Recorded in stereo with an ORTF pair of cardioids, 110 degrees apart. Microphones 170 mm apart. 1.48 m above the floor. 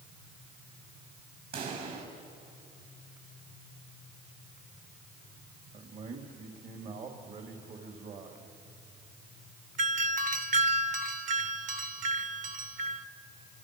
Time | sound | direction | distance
1.5 | a pop | 60° right | 6.5 m
5.7 | a man speaking | 55° right | 3 m
9.8 | a doorbell | 50° right | 1.3 m